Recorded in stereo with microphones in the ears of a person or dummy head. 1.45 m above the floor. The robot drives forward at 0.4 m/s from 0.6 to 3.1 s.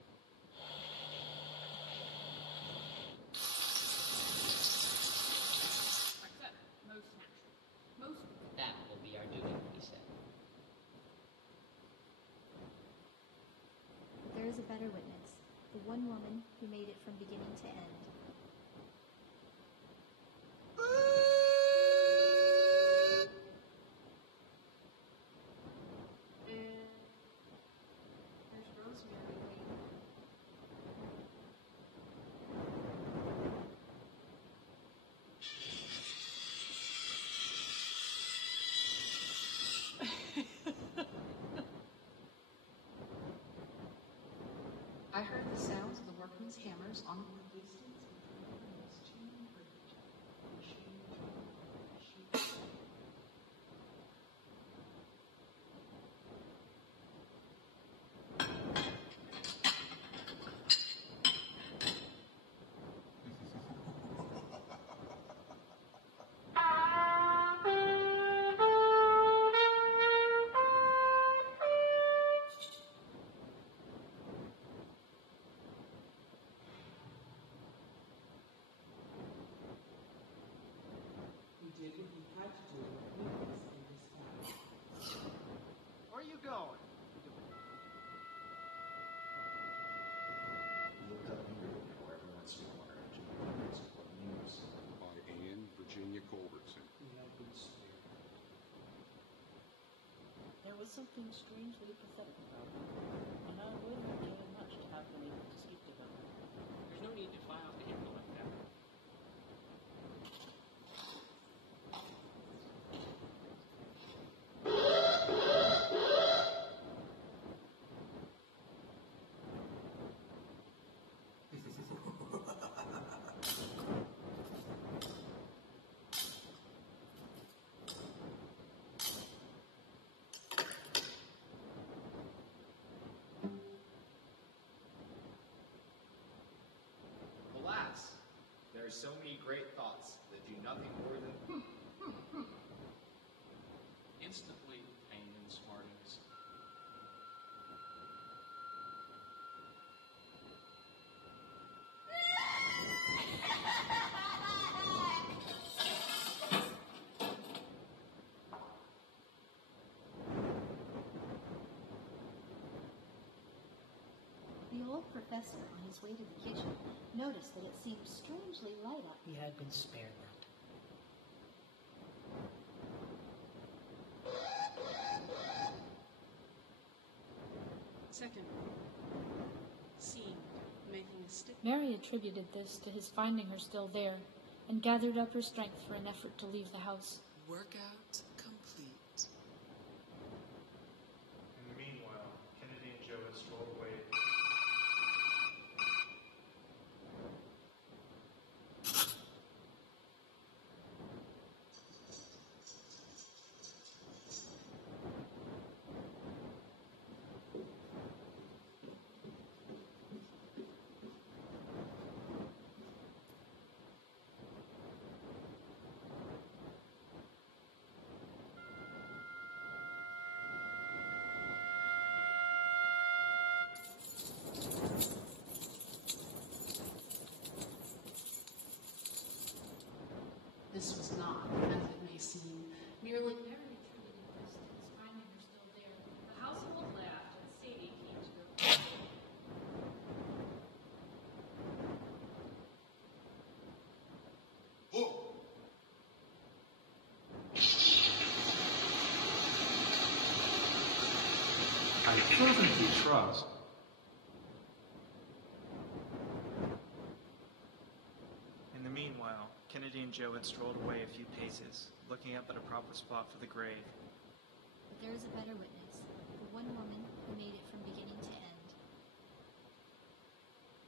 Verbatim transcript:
Right, so, most natural. Most that will be our doing, he said. There is a better witness, the one woman who made it from beginning to end. I heard the sounds of the workmen's hammers on the distance. He did what he had to do in this time. Where are you going? Look up here every once in a while. What news? By Anne Virginia Culbertson. There was something strangely pathetic about her, and I would have given much to have been able to speak to her. There's no need to fly off the handle like that. Alas, there are so many great thoughts that do nothing more than hmm, hmm, hmm. Instantly, pain and smartness. The old professor, on his way to the kitchen, noticed that it seemed strangely light up. He had been spared that. Second, seemed making a stick. Mary attributed this to his finding her still there, and gathered up her strength for an effort to leave the house. Workout complete. In the meanwhile, Kennedy and Joe had strolled away. This was not, as it may seem, merely Mary attributed this to his finding her still there. The household laughed, and Sadie came to go. Whoa! I fervently trust. In the meanwhile, Kennedy and Joe had strolled away a few paces, looking up at a proper spot for the grave. But there is a better witness, the one woman who made it from beginning to end.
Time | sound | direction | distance
3.3 | frying | 25° right (ahead or behind) | 0.8 m
6.2 | a woman speaking | 30° right (ahead or behind) | 1.6 m
8.6 | a man speaking | 45° right (ahead or behind) | 3 m
14.2 | a woman speaking | 45° left (ahead or behind) | 0.6 m
20.8 | a scream | 75° right (ahead or behind) | 0.6 m
26.5 | a piano | 80° right | 3.5 m
28.5 | a woman speaking | 70° right (ahead or behind) | 3.5 m
35.4 | cutlery clinking | 75° left (ahead or behind) | 2.5 m
40.0 | a giggle | centre (ahead or behind) | 0.5 m
45.1 | a woman speaking | 55° left (ahead or behind) | 3.5 m
47.3 | a woman speaking | 5° right (ahead or behind) | 6.5 m
52.3 | a snare drum | 45° right (ahead or behind) | 0.8 m
58.4 | a clink | 70° left (ahead or behind) | 1.4 m
63.2 | laughter | 5° left (ahead or behind) | 3 m
66.5 | a trumpet | 20° right (ahead or behind) | 0.8 m
72.5 | a dropped coin | 30° right (ahead or behind) | 7.5 m
76.6 | a whoosh | 40° left (ahead or behind) | 8.5 m
81.6 | a woman speaking | 65° right (ahead or behind) | 1.7 m
84.4 | chewing | 35° right (ahead or behind) | 6 m
86.1 | a man speaking | 5° left (ahead or behind) | 1.0 m
87.5 | a flute | 10° left (ahead or behind) | 5 m
91.0 | a man speaking | 15° left (ahead or behind) | 9 m
95.0 | a man speaking | 55° left (ahead or behind) | 0.6 m
97.0 | a man speaking | 40° right (ahead or behind) | 1.2 m
100.6 | a woman speaking | 30° right (ahead or behind) | 0.7 m
106.9 | a man speaking | 40° left (ahead or behind) | 1.6 m
110.2 | chewing | 30° right (ahead or behind) | 2 m
114.7 | an alarm | 10° left (ahead or behind) | 6.5 m
121.5 | laughter | 75° right (ahead or behind) | 1.9 m
123.4 | a camera shutter | centre (ahead or behind) | 4 m
130.3 | crushing | 35° left (ahead or behind) | 1.4 m
133.4 | a guitar | 45° right (ahead or behind) | 1.4 m
137.5 | a man speaking | 65° right (ahead or behind) | 1.9 m
141.5 | laughter | 20° right (ahead or behind) | 1.4 m
144.2 | a man speaking | 65° left (ahead or behind) | 3 m
146.3 | a flute | 80° left | 4 m
152.1 | crying | 15° left (ahead or behind) | 1.8 m
155.3 | dishes clattering | 45° left (ahead or behind) | 1.0 m
158.5 | a thud | 15° left (ahead or behind) | 9 m
164.7 | a woman speaking | 20° right (ahead or behind) | 0.6 m
169.2 | a man speaking | 15° left (ahead or behind) | 1.6 m
174.2 | an alarm | 40° left (ahead or behind) | 1.2 m
178.1 | a woman speaking | 60° right (ahead or behind) | 0.9 m
181.6 | a woman speaking | 30° right (ahead or behind) | 0.5 m
187.4 | a woman speaking | 85° right | 0.6 m
191.5 | a man speaking | 10° left (ahead or behind) | 8.5 m
194.1 | typing on a keyboard | 60° left (ahead or behind) | 0.8 m
198.8 | writing | 75° left (ahead or behind) | 0.6 m
201.7 | cutlery clinking | 55° right (ahead or behind) | 6.5 m
207.1 | running footsteps | 60° right (ahead or behind) | 4 m
213.3 | a ringtone | 25° left (ahead or behind) | 4 m
218.6 | a flute | 45° right (ahead or behind) | 1.1 m
223.8 | keys jangling | 5° left (ahead or behind) | 1.0 m
230.7 | a woman speaking | 50° left (ahead or behind) | 4 m
233.4 | a woman speaking | 55° right (ahead or behind) | 8 m
236.3 | a woman speaking | 70° right (ahead or behind) | 7.5 m
238.6 | tape being pulled | 40° left (ahead or behind) | 1.3 m
244.9 | a shout | 65° left (ahead or behind) | 3.5 m
247.6 | a bird | 15° right (ahead or behind) | 0.8 m
252.1 | a man speaking | 75° right (ahead or behind) | 1.7 m
258.7 | a man speaking | 70° right (ahead or behind) | 0.7 m
264.9 | a woman speaking | 65° right (ahead or behind) | 0.9 m